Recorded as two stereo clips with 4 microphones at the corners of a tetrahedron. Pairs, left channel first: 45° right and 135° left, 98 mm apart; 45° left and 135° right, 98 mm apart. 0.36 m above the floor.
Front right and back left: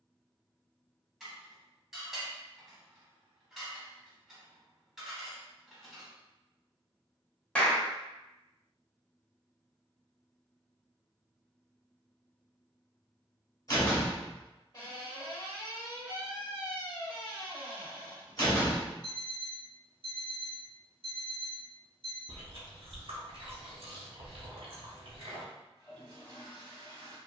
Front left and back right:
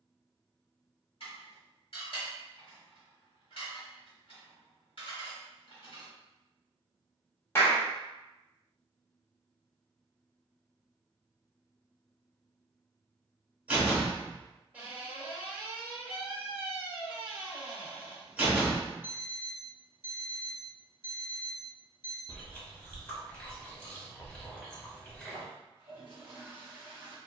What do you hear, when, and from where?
1.2 s dishes clattering: 50° left, 1.2 m
7.5 s a clap: 15° left, 0.9 m
13.7 s a door slam: 65° right, 0.9 m
19.0 s an alarm clock: 155° left, 0.8 m
22.3 s chewing: 120° left, 0.9 m
25.8 s a toilet flushing: 90° right, 1.2 m